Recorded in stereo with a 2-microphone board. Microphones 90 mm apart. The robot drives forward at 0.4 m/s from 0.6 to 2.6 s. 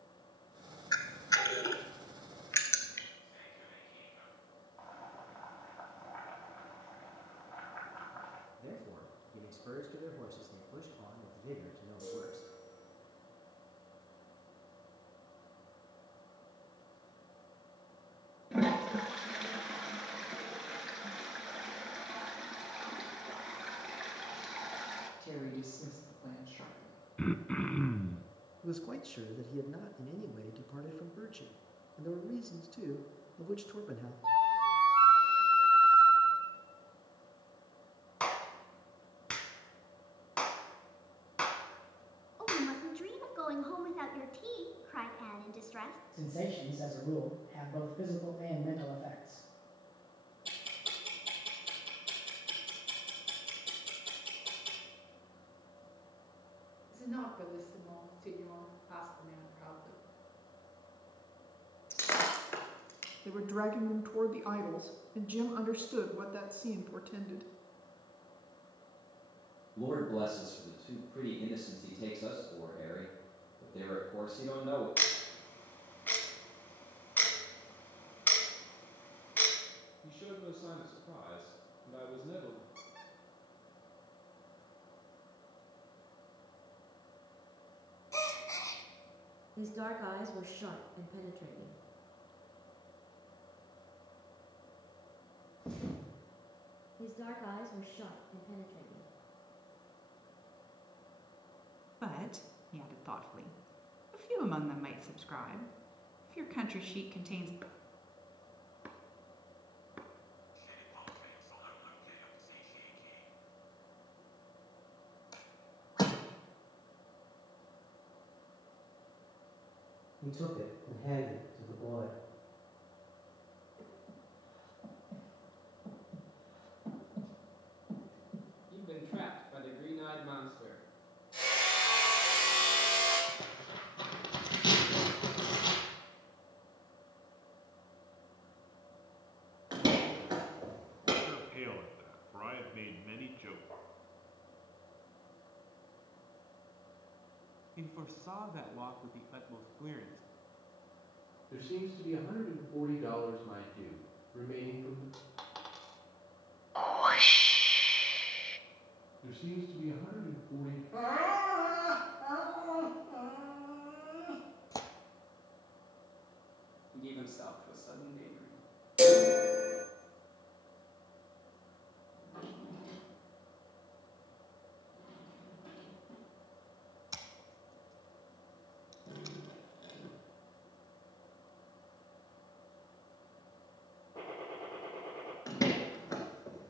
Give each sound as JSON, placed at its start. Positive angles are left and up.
{"t": 0.9, "sound": "a camera shutter", "side_deg": 50, "distance_m": 0.8}
{"t": 3.2, "sound": "whispering", "side_deg": 35, "distance_m": 3.5}
{"t": 4.8, "sound": "boiling", "side_deg": 25, "distance_m": 5.0}
{"t": 8.6, "sound": "a man speaking", "side_deg": -40, "distance_m": 1.8}
{"t": 12.0, "sound": "a chime", "side_deg": 50, "distance_m": 6.0}
{"t": 18.5, "sound": "a toilet flushing", "side_deg": -5, "distance_m": 1.6}
{"t": 25.2, "sound": "a woman speaking", "side_deg": 30, "distance_m": 5.5}
{"t": 27.2, "sound": "throat clearing", "side_deg": 15, "distance_m": 0.6}
{"t": 28.6, "sound": "a man speaking", "side_deg": 5, "distance_m": 1.5}
{"t": 34.2, "sound": "a flute", "side_deg": -70, "distance_m": 1.3}
{"t": 38.2, "sound": "a clap", "side_deg": 10, "distance_m": 1.5}
{"t": 42.4, "sound": "a woman speaking", "side_deg": 10, "distance_m": 1.4}
{"t": 46.1, "sound": "a man speaking", "side_deg": 45, "distance_m": 6.5}
{"t": 50.5, "sound": "ticking", "side_deg": -75, "distance_m": 4.0}
{"t": 56.9, "sound": "a woman speaking", "side_deg": 0, "distance_m": 3.5}
{"t": 61.9, "sound": "breaking glass", "side_deg": 25, "distance_m": 1.6}
{"t": 63.2, "sound": "a woman speaking", "side_deg": -20, "distance_m": 1.6}
{"t": 69.8, "sound": "a man speaking", "side_deg": 30, "distance_m": 4.0}
{"t": 75.0, "sound": "ticking", "side_deg": 20, "distance_m": 1.5}
{"t": 80.0, "sound": "a man speaking", "side_deg": 0, "distance_m": 2.5}
{"t": 82.8, "sound": "a squeak", "side_deg": -25, "distance_m": 3.0}
{"t": 88.1, "sound": "a gasp", "side_deg": 35, "distance_m": 1.1}
{"t": 89.6, "sound": "a woman speaking", "side_deg": -30, "distance_m": 2.5}
{"t": 95.6, "sound": "a thud", "side_deg": 10, "distance_m": 3.0}
{"t": 97.0, "sound": "a woman speaking", "side_deg": 20, "distance_m": 2.0}
{"t": 102.0, "sound": "a woman speaking", "side_deg": -5, "distance_m": 1.5}
{"t": 107.6, "sound": "chopping", "side_deg": -15, "distance_m": 1.3}
{"t": 110.5, "sound": "whispering", "side_deg": 40, "distance_m": 1.3}
{"t": 115.3, "sound": "a rattle", "side_deg": 50, "distance_m": 1.7}
{"t": 120.2, "sound": "a man speaking", "side_deg": 45, "distance_m": 5.5}
{"t": 123.8, "sound": "breathing", "side_deg": -30, "distance_m": 4.0}
{"t": 128.7, "sound": "a man speaking", "side_deg": 65, "distance_m": 5.0}
{"t": 131.3, "sound": "hammering", "side_deg": 60, "distance_m": 6.0}
{"t": 133.3, "sound": "tearing paper", "side_deg": 60, "distance_m": 1.7}
{"t": 139.7, "sound": "a door slam", "side_deg": -55, "distance_m": 2.5}
{"t": 141.2, "sound": "a man speaking", "side_deg": -20, "distance_m": 1.3}
{"t": 143.7, "sound": "tapping", "side_deg": 40, "distance_m": 5.0}
{"t": 147.8, "sound": "a man speaking", "side_deg": -30, "distance_m": 1.1}
{"t": 151.5, "sound": "a man speaking", "side_deg": 25, "distance_m": 6.0}
{"t": 155.1, "sound": "a dropped coin", "side_deg": 0, "distance_m": 1.4}
{"t": 156.8, "sound": "a whoosh", "side_deg": 10, "distance_m": 0.5}
{"t": 159.2, "sound": "a man speaking", "side_deg": 35, "distance_m": 4.5}
{"t": 160.9, "sound": "crying", "side_deg": 25, "distance_m": 5.0}
{"t": 164.7, "sound": "tearing paper", "side_deg": 45, "distance_m": 0.9}
{"t": 166.9, "sound": "a man speaking", "side_deg": 55, "distance_m": 6.5}
{"t": 169.0, "sound": "a chime", "side_deg": -15, "distance_m": 1.4}
{"t": 172.2, "sound": "a drawer", "side_deg": 65, "distance_m": 4.5}
{"t": 177.1, "sound": "scissors", "side_deg": -45, "distance_m": 1.1}
{"t": 179.1, "sound": "dripping", "side_deg": 60, "distance_m": 2.0}
{"t": 184.2, "sound": "a gunshot", "side_deg": 40, "distance_m": 8.0}
{"t": 185.5, "sound": "a door slam", "side_deg": 40, "distance_m": 1.7}